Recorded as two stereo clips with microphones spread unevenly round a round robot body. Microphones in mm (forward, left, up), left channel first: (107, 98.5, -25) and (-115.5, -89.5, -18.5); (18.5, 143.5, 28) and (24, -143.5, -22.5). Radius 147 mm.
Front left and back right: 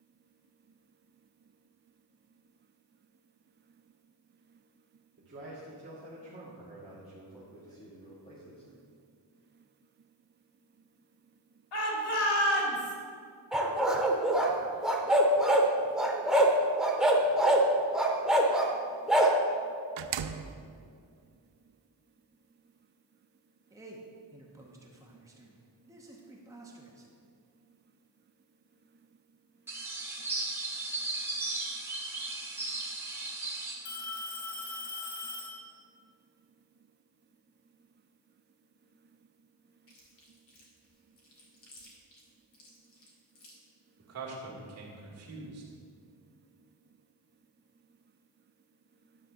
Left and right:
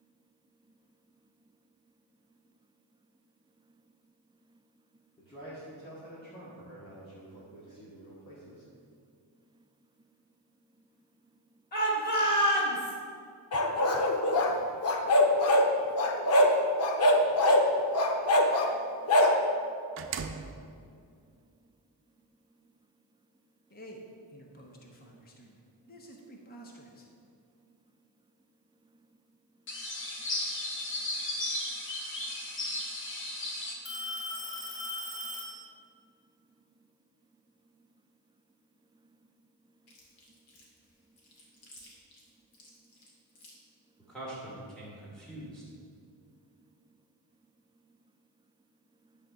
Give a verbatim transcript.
The driest details had a charm for her that she was likely to see them go places. Hey, interposed your father sternly. This is preposterous. Lukashka became confused.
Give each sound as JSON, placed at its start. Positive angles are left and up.
{"t": 5.2, "sound": "a man speaking", "azimuth_deg": 170, "distance_m": 1.9}
{"t": 11.7, "sound": "a shout", "azimuth_deg": 30, "distance_m": 2.5}
{"t": 13.5, "sound": "a dog barking", "azimuth_deg": 135, "distance_m": 0.8}
{"t": 20.0, "sound": "a door slam", "azimuth_deg": -135, "distance_m": 0.5}
{"t": 23.7, "sound": "a man speaking", "azimuth_deg": 145, "distance_m": 0.9}
{"t": 29.7, "sound": "a bird", "azimuth_deg": 140, "distance_m": 1.3}
{"t": 33.9, "sound": "a phone ringing", "azimuth_deg": 45, "distance_m": 3.0}
{"t": 39.9, "sound": "chewing", "azimuth_deg": 85, "distance_m": 2.5}
{"t": 44.0, "sound": "a man speaking", "azimuth_deg": 180, "distance_m": 2.0}